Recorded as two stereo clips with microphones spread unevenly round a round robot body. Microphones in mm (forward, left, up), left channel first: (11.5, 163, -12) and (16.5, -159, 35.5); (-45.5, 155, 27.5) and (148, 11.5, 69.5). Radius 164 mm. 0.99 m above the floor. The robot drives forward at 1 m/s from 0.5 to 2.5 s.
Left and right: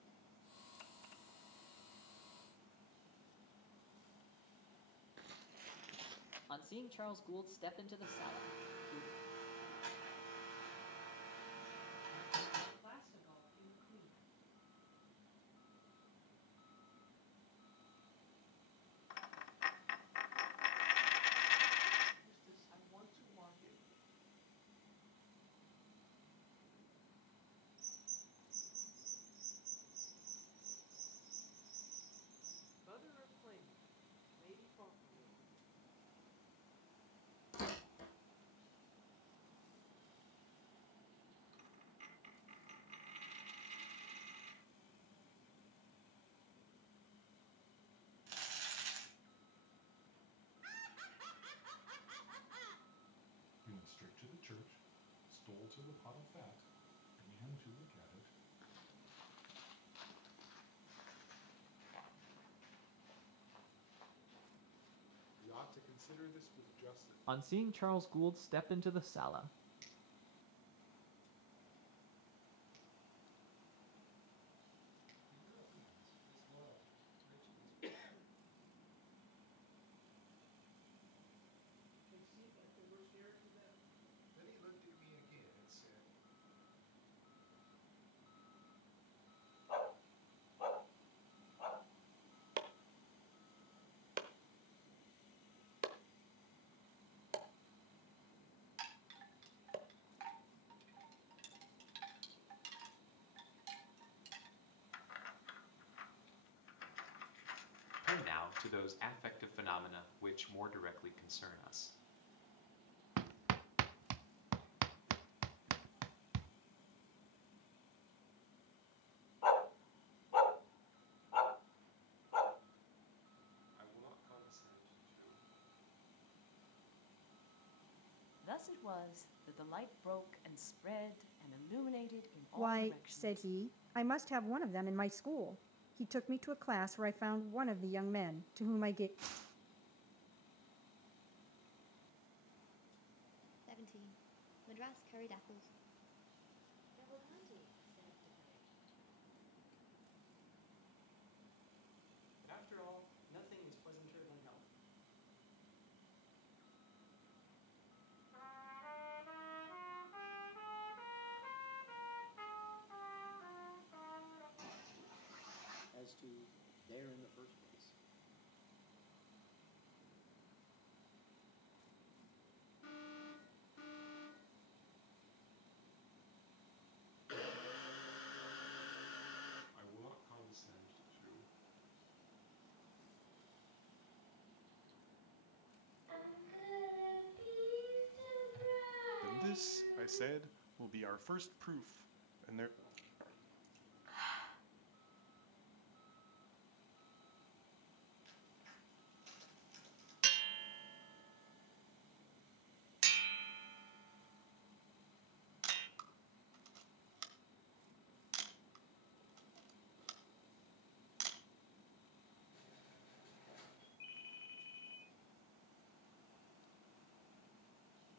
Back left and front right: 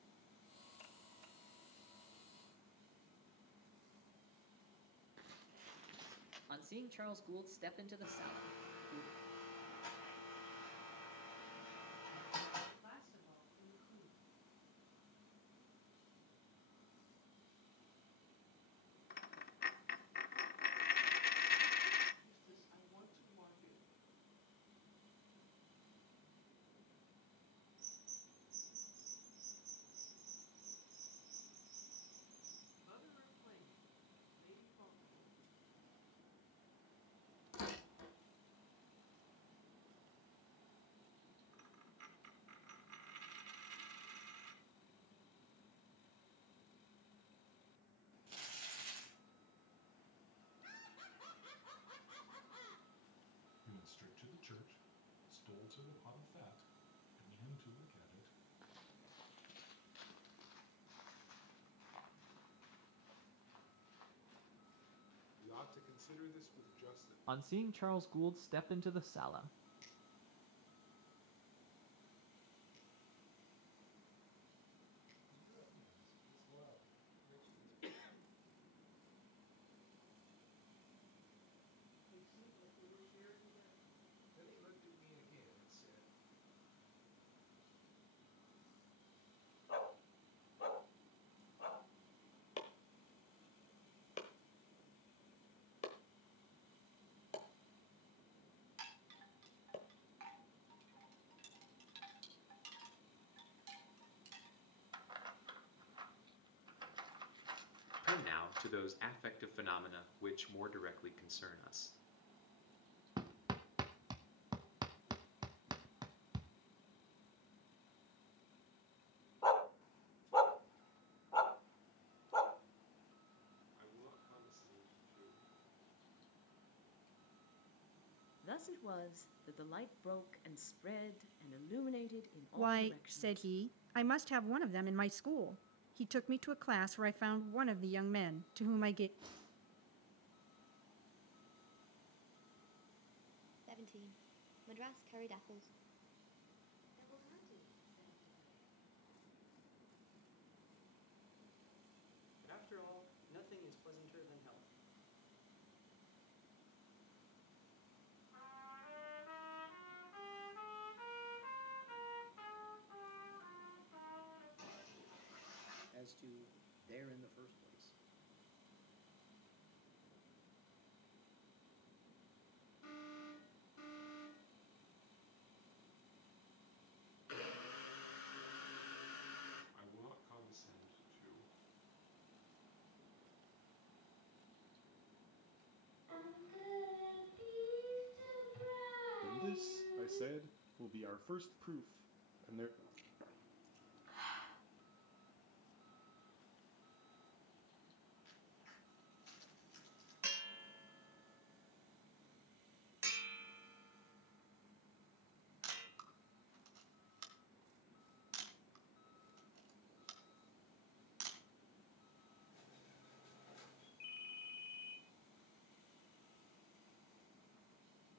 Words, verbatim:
On seeing Charles Gould step into the saddle, Gould He went straight to the church, stole to the pot of fat, began to look at it. We ought to consider this with justice. On seeing Charles Gould step into the sala, Then he looked at me again and said, Turn now to those affective phenomena which more directly concern us. Thus it was that the light broke and spread and illuminated in all Why, directions. Said he, I must have one of them in my school. He took me to a class where I found one of the young men, to whom I gave... Seventeen. Madras curried apples. Deviled hunting, said David. But after all, nothing is pleasanter than health. As to there in the first place. I will not condescend to. Then this, I said, will be our first proof, and there...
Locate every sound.
5.2 s footsteps: 55° right, 1.4 m; by 6.4 s 80° right, 1.0 m
6.5 s a man speaking: 15° left, 2 m
8.0 s a blender: 140° right, 7 m
12.8 s a woman speaking: 160° left, 7.5 m
19.1 s a dropped coin: 90° left, 0.8 m
22.2 s a woman speaking: 175° right, 7 m
27.8 s a bird: 65° right, 4 m
32.8 s a woman speaking: straight behind, 3.5 m
37.5 s tearing paper: 160° left, 7 m
41.5 s a dropped coin: 25° right, 2.5 m
48.3 s crumpling: 110° right, 4 m
50.6 s laughter: 145° right, 3 m
53.6 s a man speaking: 175° left, 6.5 m
58.6 s footsteps: 40° left, 1.5 m; by 66.2 s 170° left, 7 m
65.4 s a man speaking: 140° left, 3.5 m
67.3 s a man speaking: 50° right, 0.6 m
69.8 s a finger snap: 150° right, 6 m
75.3 s a man speaking: 150° right, 8 m
77.8 s a cough: 155° left, 3.5 m
82.1 s a man speaking: 155° right, 4.5 m
84.3 s a man speaking: 140° right, 6.5 m
89.7 s a dog barking: 100° left, 3.5 m
92.6 s chopping: 145° right, 1.1 m
98.8 s a chime: 75° right, 3.5 m
104.9 s keys jangling: 35° left, 1.1 m
108.0 s a man speaking: 115° left, 2.5 m
113.2 s hammering: 115° right, 0.7 m
119.4 s a dog barking: 65° left, 3.5 m
123.8 s a man speaking: 90° right, 4.5 m
128.4 s a woman speaking: 105° left, 1.4 m
132.6 s a woman speaking: 5° right, 0.6 m
139.2 s a whoosh: 105° right, 0.6 m
143.7 s a woman speaking: 25° left, 1.3 m
147.0 s a woman speaking: 160° right, 3.5 m
152.4 s a man speaking: 125° left, 4 m
158.3 s a trumpet: 175° left, 6 m
164.6 s a toilet flushing: 170° right, 9 m
165.9 s a man speaking: 15° left, 2.5 m
172.8 s an alarm: 150° left, 7 m
177.3 s a blender: 145° left, 6.5 m
179.7 s a man speaking: 165° left, 6.5 m
186.1 s singing: 60° right, 4 m
189.2 s a man speaking: 115° right, 1.2 m
192.8 s a pop: 95° right, 4.5 m
198.2 s a crack: 160° right, 9 m
200.2 s a bell: 120° right, 1.3 m
205.6 s a camera shutter: 65° right, 1.6 m
212.5 s a squeak: 155° left, 7.5 m
214.0 s a ringtone: 145° left, 2.5 m